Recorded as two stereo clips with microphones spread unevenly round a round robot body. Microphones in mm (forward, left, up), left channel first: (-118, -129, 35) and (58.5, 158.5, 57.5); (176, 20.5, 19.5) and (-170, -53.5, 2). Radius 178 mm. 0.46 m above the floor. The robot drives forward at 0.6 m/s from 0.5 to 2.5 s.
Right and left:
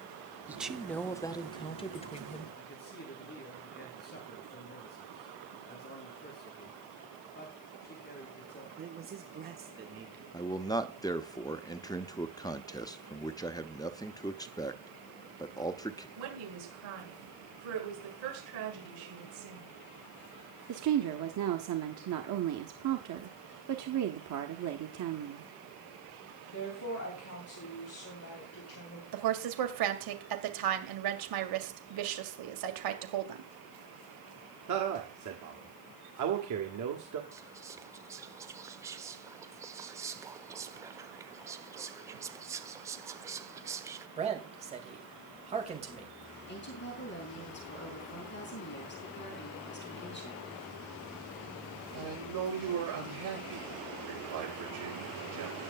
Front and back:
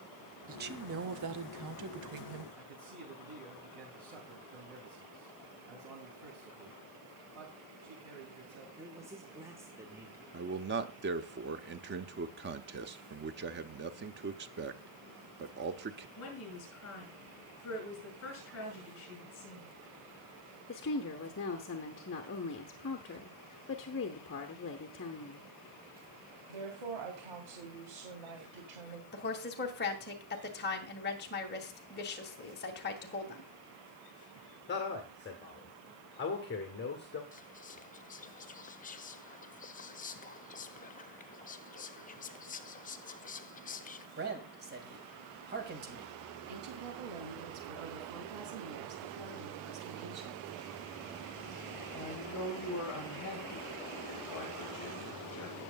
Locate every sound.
0.5 s a woman speaking: 145° left, 0.8 m; by 2.5 s 170° left, 1.7 m
2.5 s a man speaking: straight behind, 3.5 m
8.8 s a man speaking: 115° left, 1.3 m
10.3 s a man speaking: 175° left, 0.8 m
16.2 s a woman speaking: 60° left, 7 m
20.7 s a woman speaking: 55° left, 1.1 m
26.5 s a woman speaking: 165° right, 3 m
29.1 s a woman speaking: 75° left, 2 m
34.7 s a man speaking: 65° left, 1.7 m
37.3 s whispering: 20° right, 0.8 m
44.2 s a man speaking: 130° left, 2.5 m
46.5 s a woman speaking: straight behind, 5 m
51.9 s a man speaking: 65° left, 8.5 m